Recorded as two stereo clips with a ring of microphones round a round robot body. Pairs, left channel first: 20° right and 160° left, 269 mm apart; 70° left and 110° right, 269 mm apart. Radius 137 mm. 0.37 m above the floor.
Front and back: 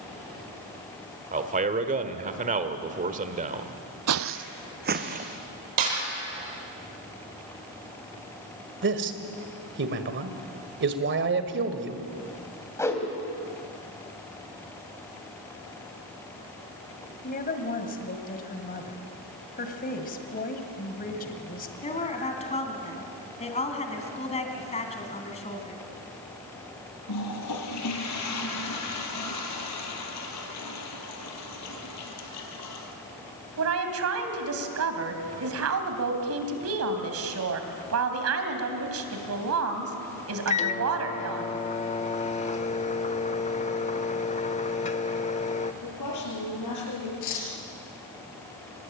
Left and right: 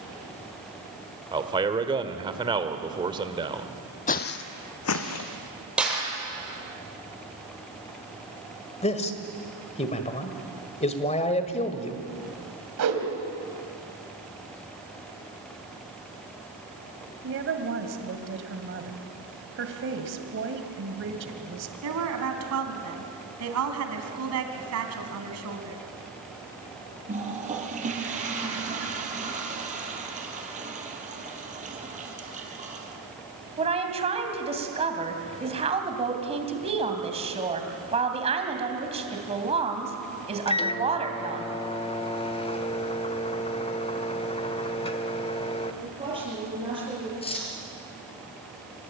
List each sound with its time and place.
1.3 s a man speaking: 170° right, 1.4 m
4.1 s footsteps: 130° left, 0.9 m; by 5.3 s 95° left, 2 m
5.8 s a snare drum: 160° left, 8.5 m
8.8 s a man speaking: 125° left, 1.8 m
12.8 s a whoosh: 100° right, 3 m
17.2 s a woman speaking: 75° right, 2 m
21.8 s a woman speaking: 90° right, 2.5 m
27.1 s a toilet flushing: 50° right, 3.5 m
33.6 s a woman speaking: straight behind, 3 m
40.5 s a microwave: 15° left, 1.0 m
45.8 s a woman speaking: 40° right, 8 m
47.2 s cutlery clinking: straight ahead, 4 m